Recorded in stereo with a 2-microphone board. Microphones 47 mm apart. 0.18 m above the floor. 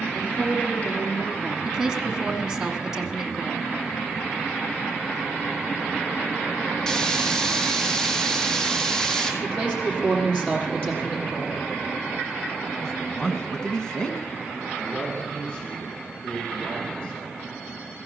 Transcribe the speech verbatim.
He placed before himself a definite goal. He placed before himself a definite goal. Funny, what did he think? I love that he was creating the audience.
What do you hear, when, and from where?
0.1 s a woman speaking: 30° left (ahead or behind), 5.5 m
1.6 s a woman speaking: 15° right (ahead or behind), 1.5 m
6.9 s frying: 10° left (ahead or behind), 1.9 m
9.4 s a woman speaking: 20° left (ahead or behind), 5 m
12.8 s a man speaking: 15° left (ahead or behind), 1.8 m
14.8 s a man speaking: 20° left (ahead or behind), 3 m